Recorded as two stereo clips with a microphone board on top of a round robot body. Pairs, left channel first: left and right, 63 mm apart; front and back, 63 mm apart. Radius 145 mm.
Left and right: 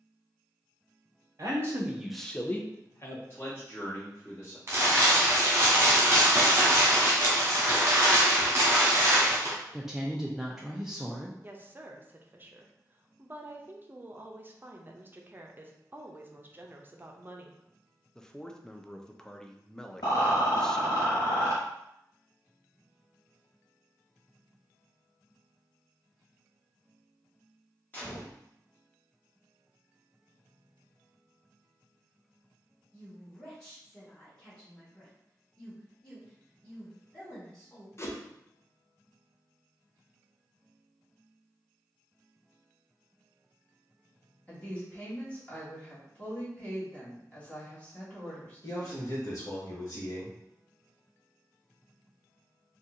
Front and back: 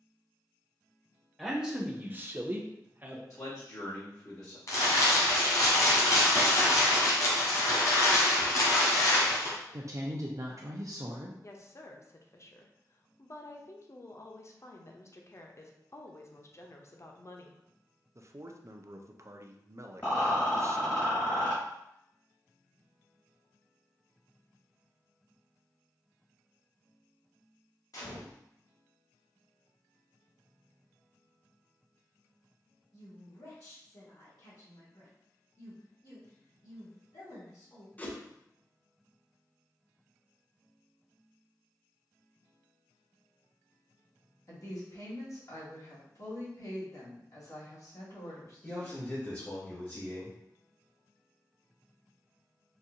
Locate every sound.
1.4 s a man speaking: 100° right, 0.9 m; by 3.2 s 120° left, 1.2 m
3.3 s a man speaking: 35° left, 1.7 m
4.7 s crumpling: 40° right, 0.9 m
9.7 s a woman speaking: 170° right, 0.6 m
11.4 s a woman speaking: 35° right, 0.7 m
18.1 s a man speaking: 170° left, 0.6 m
20.0 s a rattle: 70° left, 0.9 m
27.9 s a gunshot: 25° left, 1.7 m
32.9 s a woman speaking: 15° left, 1.6 m
38.0 s a whoosh: 60° left, 0.8 m
44.5 s a woman speaking: 25° left, 1.8 m
48.6 s a man speaking: 55° left, 1.5 m